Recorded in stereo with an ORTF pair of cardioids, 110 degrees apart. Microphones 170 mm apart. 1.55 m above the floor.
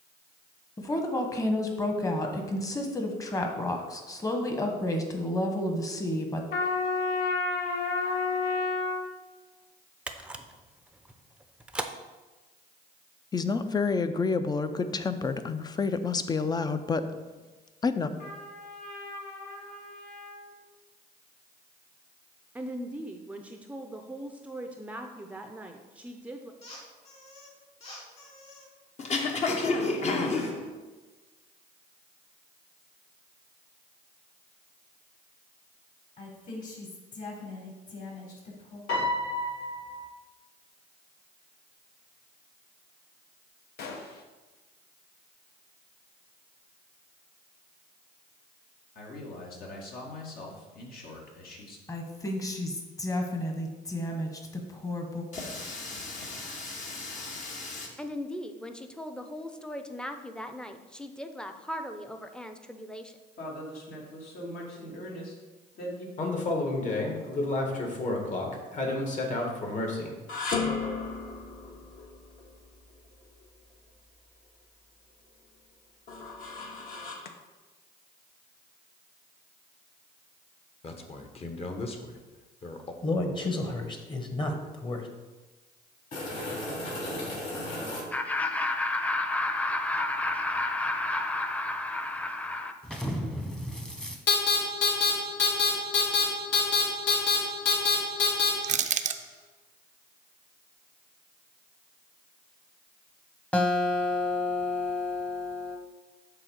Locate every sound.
0.8 s a woman speaking: 20° left, 1.3 m
6.5 s a trumpet: 70° left, 1.2 m
10.1 s a camera shutter: 5° right, 0.6 m
13.3 s a woman speaking: 25° left, 0.5 m
18.2 s a trumpet: 70° left, 3 m
22.6 s a woman speaking: 10° right, 0.6 m
26.6 s a squeak: 40° left, 3 m
29.0 s throat clearing: 40° left, 1.2 m
36.2 s a woman speaking: 50° left, 4 m
38.9 s a piano: 65° left, 3.5 m
43.8 s a gunshot: 70° left, 1.1 m
49.0 s a man speaking: 60° left, 1.8 m
51.9 s a woman speaking: 20° left, 1.4 m
55.3 s a running tap: 50° left, 1.6 m
58.0 s a woman speaking: 5° left, 0.7 m
63.4 s a woman speaking: 65° left, 3 m
66.2 s a man speaking: 45° left, 2 m
70.3 s dishes clattering: 55° left, 1.7 m
77.2 s chopping: 65° left, 0.9 m
80.8 s a man speaking: 35° left, 1.3 m
83.0 s a man speaking: 30° left, 1.4 m
86.1 s boiling: 45° left, 4 m
88.1 s laughter: 10° left, 0.9 m
92.8 s an explosion: 5° left, 1.1 m
94.3 s an alarm: 65° left, 3 m
98.6 s crushing: 45° right, 0.5 m
103.5 s a guitar: 10° left, 1.1 m